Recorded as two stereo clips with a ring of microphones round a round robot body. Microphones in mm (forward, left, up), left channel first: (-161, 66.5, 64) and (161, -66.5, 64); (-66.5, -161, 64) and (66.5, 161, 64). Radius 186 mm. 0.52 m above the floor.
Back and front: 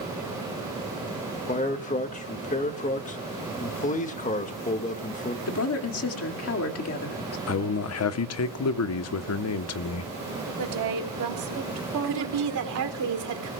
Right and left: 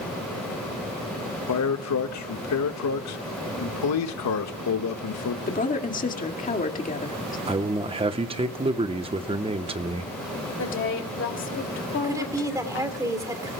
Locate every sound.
1.5 s a man speaking: 140° right, 1.4 m
5.5 s a woman speaking: 170° right, 1.7 m
7.5 s a man speaking: 135° left, 0.9 m
10.6 s a woman speaking: 60° right, 2.5 m
12.0 s a woman speaking: 10° right, 2 m